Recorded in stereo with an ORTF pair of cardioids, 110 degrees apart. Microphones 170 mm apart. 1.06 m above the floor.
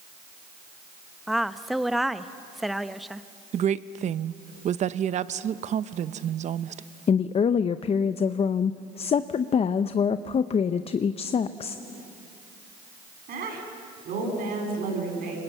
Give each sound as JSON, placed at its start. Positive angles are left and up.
{"t": 1.3, "sound": "a woman speaking", "azimuth_deg": 0, "distance_m": 0.8}
{"t": 3.5, "sound": "a woman speaking", "azimuth_deg": -45, "distance_m": 0.7}
{"t": 7.1, "sound": "a woman speaking", "azimuth_deg": 35, "distance_m": 0.6}
{"t": 13.3, "sound": "a woman speaking", "azimuth_deg": -60, "distance_m": 7.5}